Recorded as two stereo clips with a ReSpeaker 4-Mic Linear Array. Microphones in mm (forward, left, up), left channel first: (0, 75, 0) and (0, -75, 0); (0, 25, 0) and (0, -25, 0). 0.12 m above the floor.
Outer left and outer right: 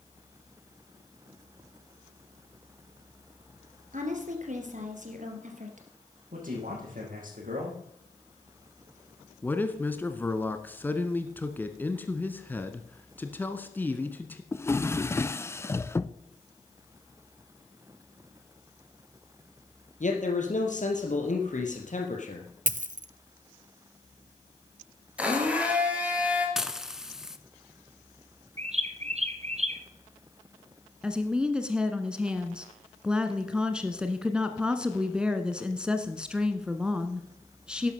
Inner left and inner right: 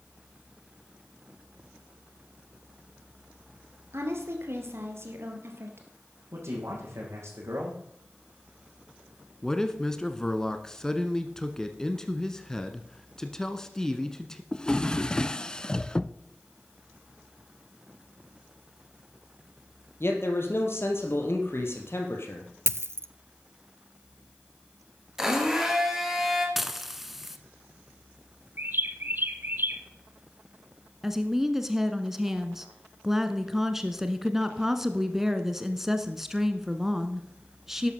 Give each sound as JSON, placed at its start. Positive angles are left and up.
{"t": 3.9, "sound": "a woman speaking", "side_deg": -60, "distance_m": 3.0}
{"t": 6.3, "sound": "a man speaking", "side_deg": -65, "distance_m": 6.0}
{"t": 9.4, "sound": "a man speaking", "side_deg": 15, "distance_m": 1.1}
{"t": 14.5, "sound": "a drawer", "side_deg": 20, "distance_m": 0.5}
{"t": 20.0, "sound": "a man speaking", "side_deg": 60, "distance_m": 3.0}
{"t": 22.7, "sound": "a dropped coin", "side_deg": -65, "distance_m": 0.5}
{"t": 25.2, "sound": "a blender", "side_deg": -10, "distance_m": 3.0}
{"t": 26.6, "sound": "dishes clattering", "side_deg": -5, "distance_m": 0.7}
{"t": 28.6, "sound": "a bird", "side_deg": -50, "distance_m": 1.2}
{"t": 31.0, "sound": "a woman speaking", "side_deg": -5, "distance_m": 1.1}